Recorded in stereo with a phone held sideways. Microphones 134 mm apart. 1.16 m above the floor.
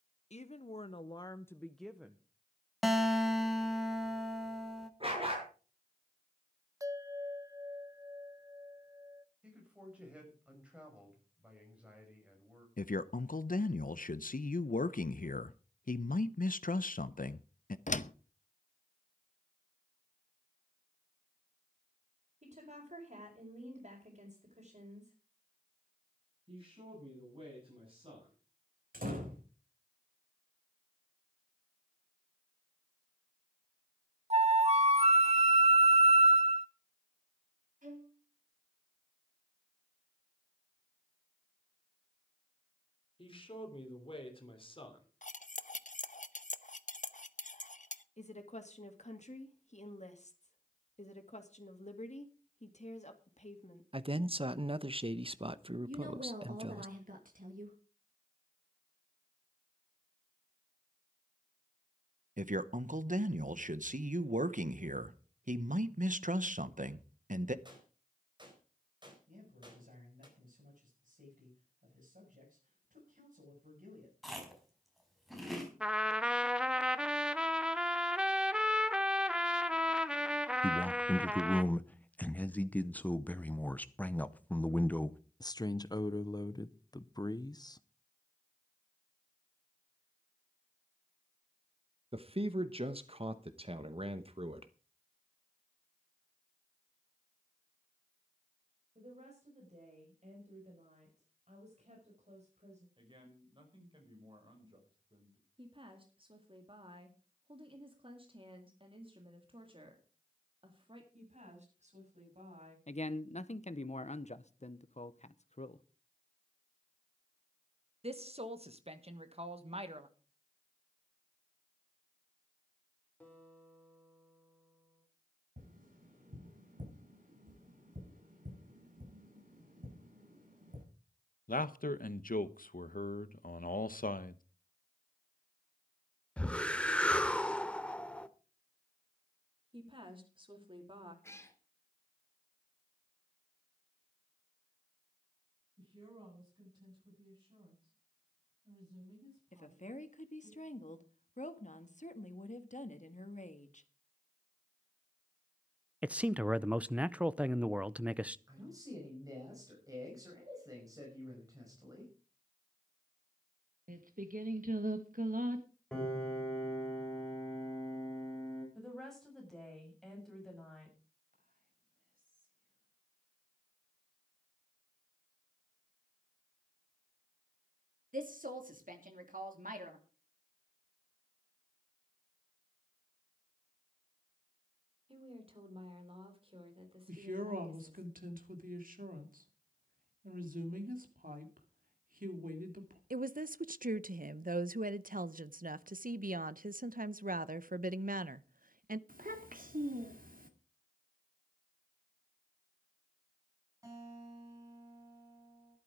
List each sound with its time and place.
0.3 s a woman speaking: 50° left (ahead or behind), 0.9 m; by 2.2 s 10° right (ahead or behind), 0.8 m
2.8 s a guitar: centre (ahead or behind), 1.4 m
5.0 s a dog barking: 40° right (ahead or behind), 6.5 m
6.8 s a bell: 25° right (ahead or behind), 0.7 m
9.4 s a man speaking: 10° right (ahead or behind), 6 m
12.8 s a man speaking: 75° left (ahead or behind), 0.5 m
17.9 s a door slam: 60° left (ahead or behind), 0.6 m
22.4 s a woman speaking: 60° right (ahead or behind), 4.5 m
26.5 s a man speaking: 40° right (ahead or behind), 7.5 m
28.9 s a door slam: 80° right, 3.5 m
34.3 s a flute: 50° right (ahead or behind), 0.9 m
37.8 s a violin: 70° right (ahead or behind), 5.5 m
43.2 s a man speaking: 40° left (ahead or behind), 3 m
45.2 s cutlery clinking: 60° left (ahead or behind), 0.7 m
48.2 s a woman speaking: 55° left (ahead or behind), 2 m
53.9 s a man speaking: 40° right (ahead or behind), 0.7 m
55.9 s a woman speaking: 75° right (ahead or behind), 2 m
62.4 s a man speaking: 65° right (ahead or behind), 0.9 m
67.7 s a gunshot: 30° right (ahead or behind), 4.5 m
69.3 s a man speaking: 85° right, 6 m
74.2 s chewing: centre (ahead or behind), 4 m
75.8 s a trumpet: 5° right (ahead or behind), 0.7 m
80.6 s a man speaking: 10° left (ahead or behind), 0.7 m
85.4 s a man speaking: 30° left (ahead or behind), 0.7 m
92.1 s a man speaking: 40° right (ahead or behind), 0.9 m
99.0 s a woman speaking: 50° right (ahead or behind), 5 m
103.0 s a man speaking: 35° right (ahead or behind), 5 m
105.6 s a woman speaking: 40° right (ahead or behind), 2 m
111.1 s a woman speaking: 55° right (ahead or behind), 6.5 m
112.9 s a man speaking: 55° left (ahead or behind), 0.8 m
118.0 s a woman speaking: 45° right (ahead or behind), 1.4 m
123.2 s a guitar: 10° left (ahead or behind), 5.5 m
125.6 s tapping: 75° right (ahead or behind), 4.5 m
131.5 s a man speaking: 80° left, 0.9 m
136.4 s a whoosh: 10° left (ahead or behind), 0.9 m
139.7 s a woman speaking: 35° right (ahead or behind), 3 m
141.2 s a cat meowing: 20° left (ahead or behind), 1.7 m
145.8 s a woman speaking: 30° right (ahead or behind), 9.5 m
149.5 s a woman speaking: 60° left (ahead or behind), 1.4 m
156.0 s a man speaking: 10° right (ahead or behind), 0.5 m
158.5 s a man speaking: 25° right (ahead or behind), 5 m
163.9 s singing: 75° right (ahead or behind), 1.6 m
165.9 s a piano: 5° left (ahead or behind), 7 m
168.8 s a woman speaking: 5° left (ahead or behind), 7 m
171.3 s whispering: 90° right, 6 m
178.1 s a woman speaking: 70° right (ahead or behind), 2.5 m
185.1 s a woman speaking: 40° right (ahead or behind), 3 m
187.1 s a woman speaking: 80° right, 2.5 m
193.1 s a woman speaking: 75° right (ahead or behind), 0.6 m
199.1 s a child speaking: 80° right, 2 m
203.8 s a guitar: 25° right (ahead or behind), 6 m